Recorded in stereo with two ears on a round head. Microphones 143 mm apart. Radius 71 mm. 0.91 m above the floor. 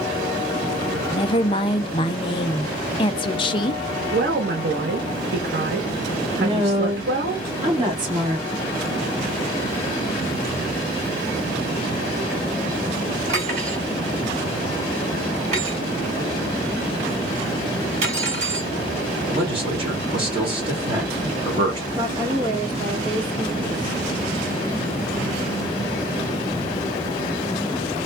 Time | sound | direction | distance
1.1 | a woman speaking | 30° left (ahead or behind) | 0.6 m
4.1 | a woman speaking | 70° right (ahead or behind) | 0.9 m
6.4 | a woman speaking | 30° right (ahead or behind) | 1.8 m
13.3 | cutlery clinking | 45° right (ahead or behind) | 3.5 m
19.3 | a man speaking | 35° right (ahead or behind) | 2 m
21.9 | a woman speaking | 30° right (ahead or behind) | 1.3 m